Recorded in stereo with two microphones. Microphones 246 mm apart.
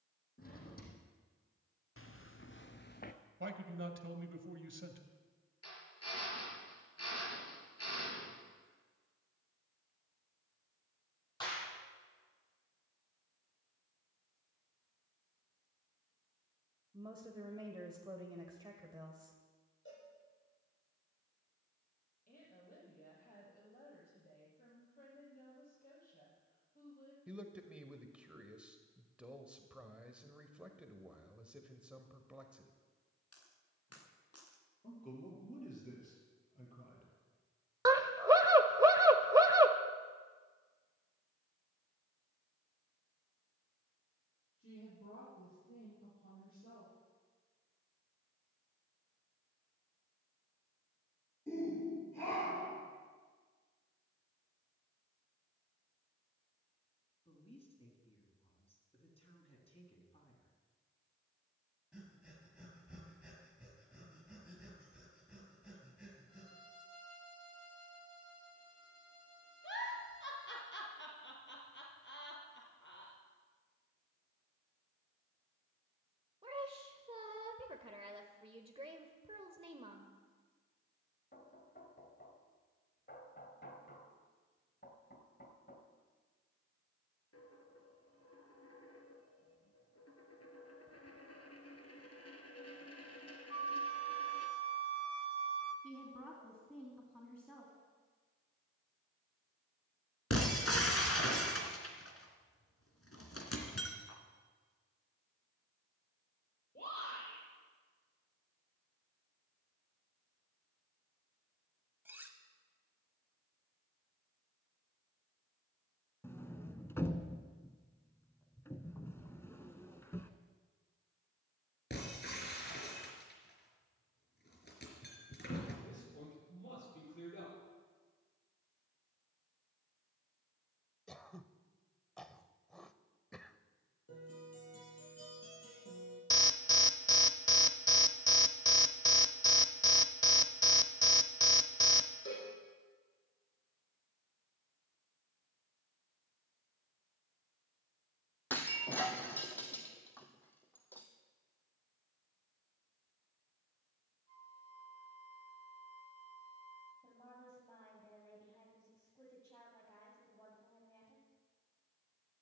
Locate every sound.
0.4 s a drawer: 35° left (ahead or behind), 3 m
2.0 s footsteps: 60° left (ahead or behind), 2.5 m; by 3.1 s 35° left (ahead or behind), 1.2 m
3.4 s a man speaking: 50° right (ahead or behind), 1.7 m
5.6 s a drill: 80° left, 5 m
11.4 s a clap: 15° left (ahead or behind), 8 m
16.9 s a woman speaking: 20° right (ahead or behind), 1.6 m
19.9 s a cowbell: 50° left (ahead or behind), 9 m
22.3 s a woman speaking: 35° left (ahead or behind), 8.5 m
27.3 s a man speaking: 5° right (ahead or behind), 1.4 m
33.3 s a dropped coin: 75° left (ahead or behind), 4 m
34.8 s a man speaking: 30° left (ahead or behind), 6 m
37.9 s a scream: 15° right (ahead or behind), 1.0 m
44.6 s a woman speaking: 60° left (ahead or behind), 8 m
51.5 s a shout: 10° left (ahead or behind), 6 m
57.2 s a woman speaking: 25° left (ahead or behind), 4 m
61.9 s breathing: centre (ahead or behind), 5 m
66.3 s a violin: 30° left (ahead or behind), 5.5 m
69.6 s a giggle: 50° left (ahead or behind), 3.5 m
76.4 s a woman speaking: 25° right (ahead or behind), 1.2 m
81.3 s knocking: 40° left (ahead or behind), 1.6 m
87.3 s a dropped coin: 80° left, 1.9 m
93.5 s a flute: 60° left (ahead or behind), 2 m
95.8 s a woman speaking: 5° left (ahead or behind), 3 m
100.3 s breaking glass: 75° left (ahead or behind), 2.5 m
104.1 s a camera shutter: 85° left, 10 m
106.8 s a shout: 40° left (ahead or behind), 7.5 m
112.0 s cutlery clinking: 10° right (ahead or behind), 1.3 m
116.2 s a sliding door: 10° left (ahead or behind), 1.0 m
121.9 s breaking glass: 45° left (ahead or behind), 3.5 m
125.8 s a man speaking: 50° left (ahead or behind), 9 m
131.1 s throat clearing: 5° left (ahead or behind), 0.6 m
134.1 s a guitar: 70° left (ahead or behind), 5.5 m
136.3 s an alarm: 15° left (ahead or behind), 0.7 m
142.2 s a cowbell: 55° left (ahead or behind), 6.5 m
148.5 s breaking glass: 10° left (ahead or behind), 1.8 m
154.3 s a flute: 25° left (ahead or behind), 1.5 m
157.0 s a woman speaking: 10° left (ahead or behind), 8 m